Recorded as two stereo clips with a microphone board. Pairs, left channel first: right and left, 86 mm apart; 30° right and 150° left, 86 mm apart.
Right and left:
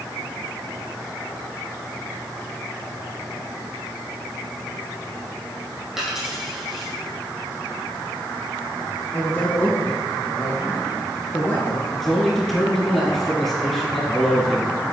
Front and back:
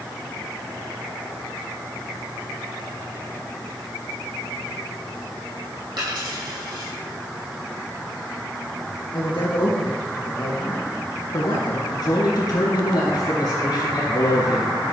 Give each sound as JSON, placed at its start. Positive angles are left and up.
{"t": 6.0, "sound": "a dropped coin", "azimuth_deg": 175, "distance_m": 4.0}
{"t": 9.1, "sound": "a man speaking", "azimuth_deg": -25, "distance_m": 3.5}
{"t": 11.9, "sound": "a man speaking", "azimuth_deg": -5, "distance_m": 3.0}